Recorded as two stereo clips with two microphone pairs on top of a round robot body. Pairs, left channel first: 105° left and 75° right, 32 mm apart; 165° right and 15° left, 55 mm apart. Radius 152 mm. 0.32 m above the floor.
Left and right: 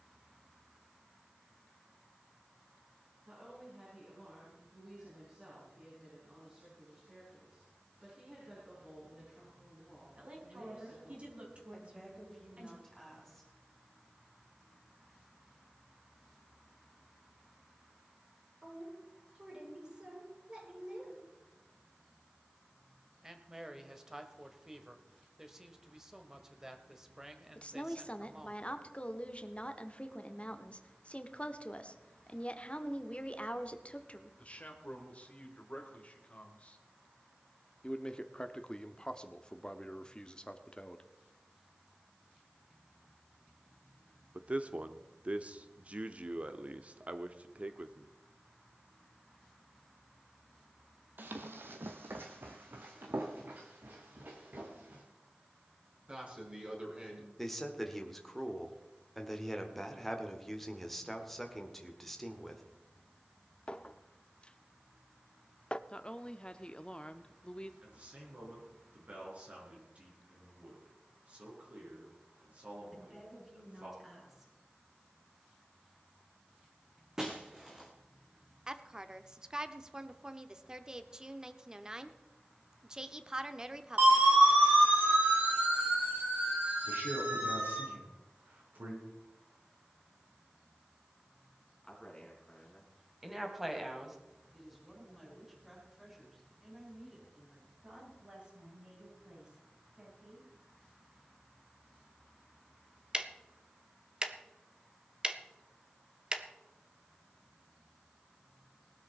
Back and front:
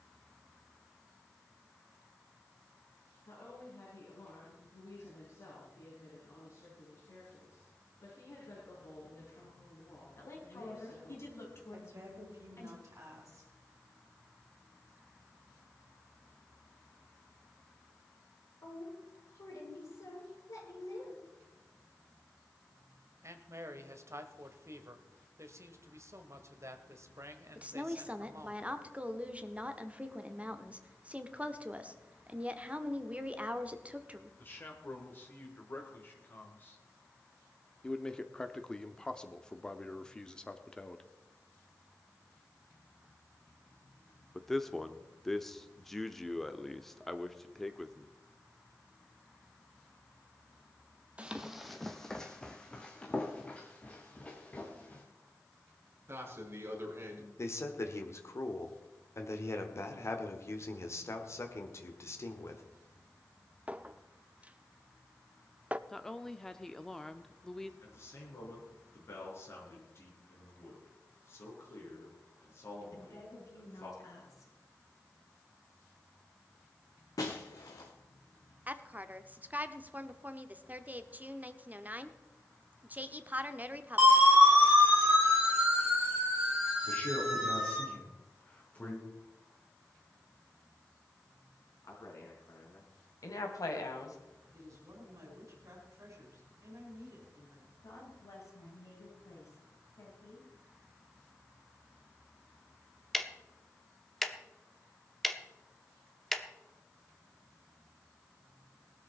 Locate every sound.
3.2 s a woman speaking: 135° right, 5.5 m
10.2 s a woman speaking: 125° right, 5 m
11.7 s a woman speaking: 10° left, 4 m
18.6 s a woman speaking: 135° right, 9 m
23.2 s a man speaking: straight ahead, 1.8 m
27.6 s a woman speaking: 65° left, 1.3 m
34.4 s a man speaking: 150° left, 2.0 m
37.8 s a man speaking: 125° left, 1.1 m
44.4 s a man speaking: 70° right, 1.0 m
51.2 s running footsteps: 55° right, 0.8 m; by 55.0 s 100° right, 4 m
56.1 s a man speaking: 25° right, 5.5 m
57.4 s a man speaking: 170° right, 1.9 m
63.7 s a clink: 60° left, 0.7 m
65.9 s a woman speaking: 110° left, 0.9 m
67.8 s a man speaking: 120° right, 5.5 m
72.9 s a woman speaking: 160° right, 6.5 m
77.2 s breaking glass: 150° right, 2 m
78.7 s a woman speaking: 15° right, 1.2 m
84.0 s a siren: 40° right, 5.5 m; by 87.8 s 60° right, 5 m
86.8 s a man speaking: 95° right, 5.5 m
91.8 s a man speaking: 175° left, 4.5 m
93.2 s a woman speaking: 160° right, 2.5 m
94.5 s a woman speaking: 10° left, 4.5 m
97.8 s a woman speaking: 140° right, 9.5 m
103.1 s ticking: 65° right, 1.4 m